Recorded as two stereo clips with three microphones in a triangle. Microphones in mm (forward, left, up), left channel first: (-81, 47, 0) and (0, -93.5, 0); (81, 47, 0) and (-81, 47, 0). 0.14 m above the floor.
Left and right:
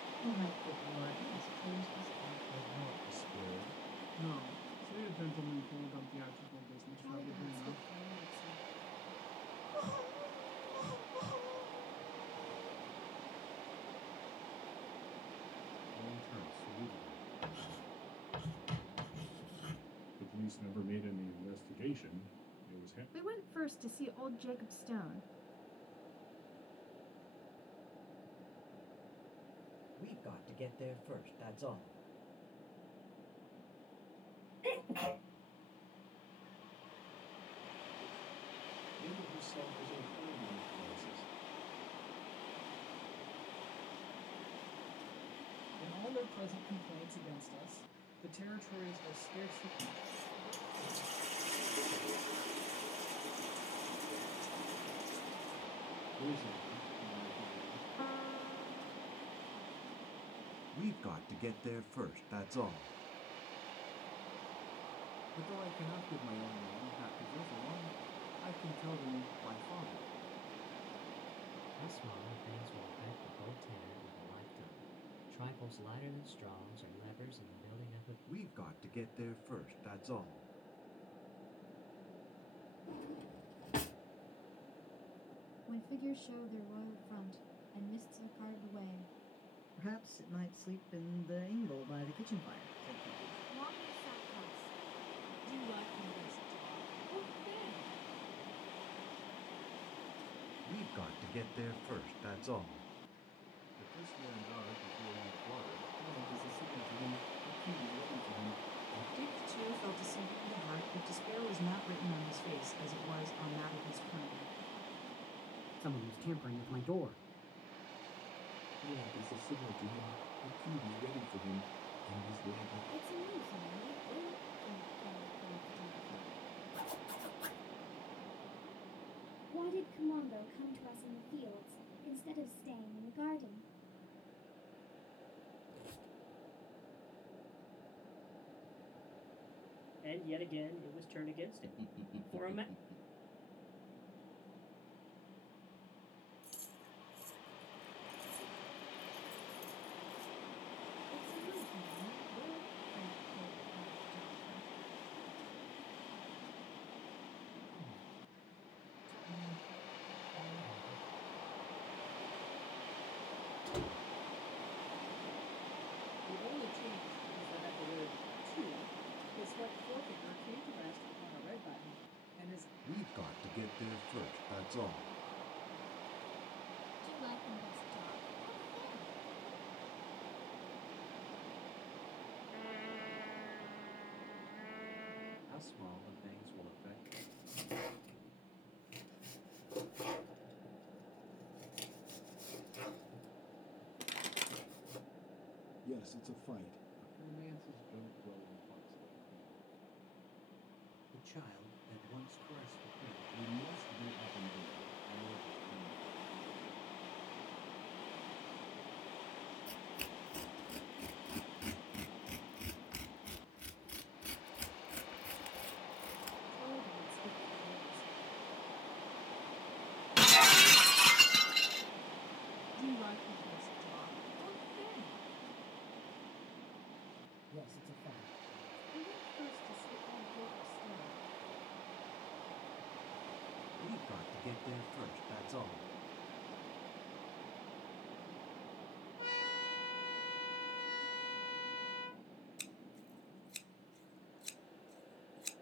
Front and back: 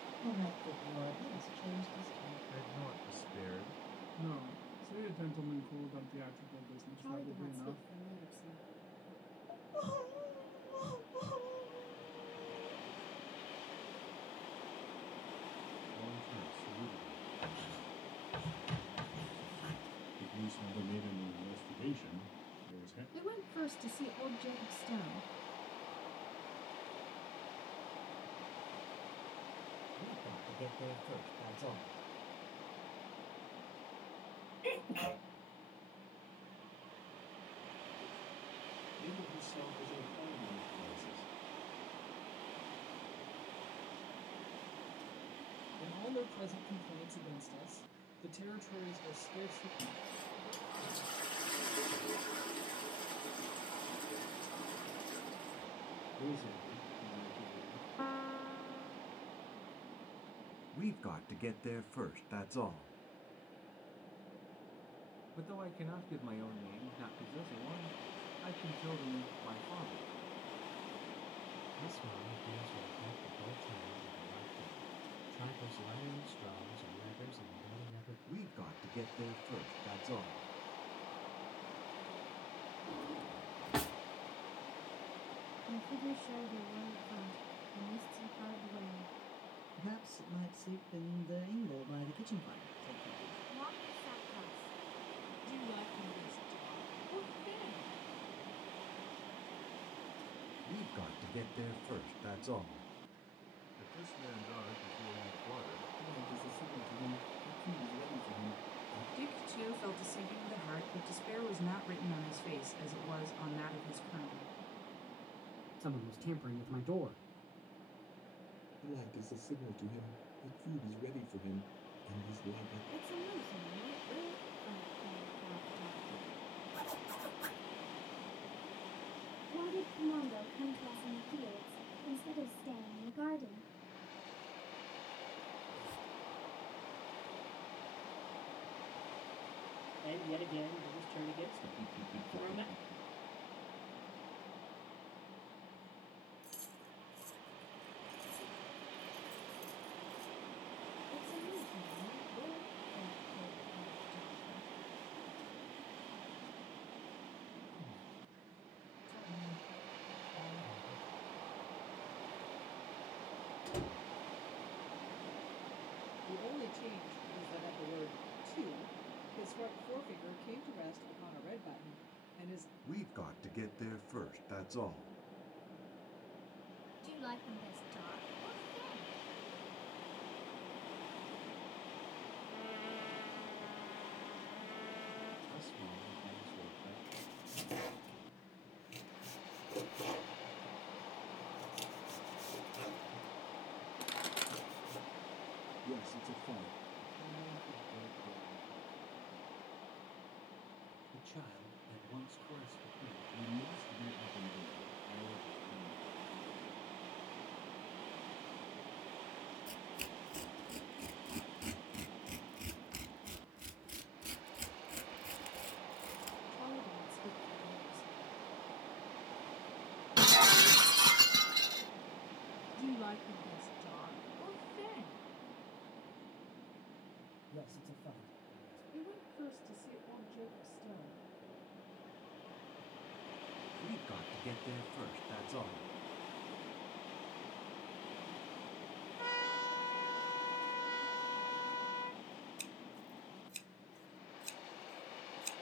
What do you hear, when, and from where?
0.2 s a woman speaking: 175° left, 1.7 m
2.5 s a man speaking: 75° right, 1.4 m
4.2 s a woman speaking: 165° right, 1.1 m
7.0 s a woman speaking: 75° left, 2 m
9.5 s crying: 30° left, 2 m
15.9 s a man speaking: 165° left, 1.2 m
17.4 s writing: 30° right, 3 m
20.2 s a man speaking: 35° left, 2.5 m
23.1 s a woman speaking: 15° left, 1.1 m
30.0 s a man speaking: 30° left, 3 m
34.6 s a sneeze: 10° left, 3.5 m
39.0 s a man speaking: 15° left, 3.5 m
45.8 s a man speaking: 40° left, 2.5 m
49.8 s a toilet flushing: 45° right, 1.3 m
56.2 s a man speaking: 25° left, 3 m
58.0 s a piano: 70° left, 0.6 m
60.7 s a man speaking: 40° right, 1.0 m
65.3 s a man speaking: 115° right, 1.1 m
71.8 s a man speaking: 30° right, 2.0 m
78.3 s a man speaking: 175° right, 1.4 m
82.9 s a drawer: 90° left, 1.7 m
85.7 s a woman speaking: 115° left, 1.6 m
89.8 s a man speaking: 40° left, 2 m
93.5 s a woman speaking: 110° left, 1.6 m
95.5 s a woman speaking: 15° right, 2.5 m
100.7 s a man speaking: 140° right, 1.3 m
103.8 s a man speaking: 95° left, 1.6 m
106.0 s a man speaking: 5° left, 3 m
109.2 s a woman speaking: 55° right, 1.6 m
115.8 s a man speaking: 170° right, 1.4 m
118.8 s a man speaking: 35° right, 3 m
122.9 s a woman speaking: 50° right, 2 m
126.7 s a zipper: 65° left, 2.5 m
129.5 s a woman speaking: 110° left, 2.5 m
135.7 s a squeak: 35° right, 1.8 m
140.0 s a man speaking: 40° left, 2.5 m
141.6 s laughter: 75° right, 1.3 m
146.4 s keys jangling: 85° right, 1.0 m
151.1 s a woman speaking: 40° left, 2 m
157.7 s a man speaking: 25° right, 2.0 m
163.7 s a door slam: 25° left, 3.5 m
166.3 s a woman speaking: 15° left, 3 m
172.8 s a man speaking: 45° right, 1.2 m
177.0 s a woman speaking: 90° right, 1.5 m
182.5 s a trumpet: 35° left, 3.5 m
185.5 s a man speaking: 10° left, 3 m
187.1 s chopping: 40° left, 2.5 m
194.0 s a pop: 45° right, 1.3 m
195.8 s a man speaking: 165° right, 1.0 m
197.2 s a man speaking: 25° left, 2.5 m
201.1 s a man speaking: 35° left, 2.5 m
203.3 s a man speaking: 160° left, 1.5 m
209.7 s tearing paper: 160° right, 1.0 m
216.5 s a woman speaking: 15° left, 3 m
220.2 s breaking glass: 145° right, 0.8 m
222.8 s a woman speaking: 40° right, 1.0 m
227.5 s a man speaking: 5° right, 3 m
228.9 s a woman speaking: 30° left, 3.5 m
233.8 s a man speaking: 35° right, 1.5 m
239.2 s a trumpet: 70° left, 2 m
242.6 s scissors: 155° right, 1.2 m